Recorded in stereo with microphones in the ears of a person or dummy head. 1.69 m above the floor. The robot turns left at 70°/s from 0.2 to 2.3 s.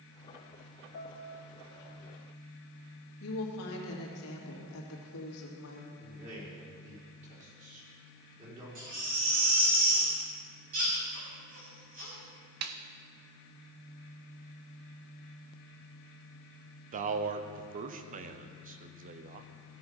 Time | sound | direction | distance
0.9 | a piano | 130° left | 0.8 m
3.2 | a woman speaking | 80° left | 2.5 m
6.0 | a man speaking | 35° right (ahead or behind) | 5 m
8.8 | a baby crying | 45° right (ahead or behind) | 4 m
12.6 | a snare drum | 50° right (ahead or behind) | 0.7 m
16.9 | a man speaking | 40° right (ahead or behind) | 0.8 m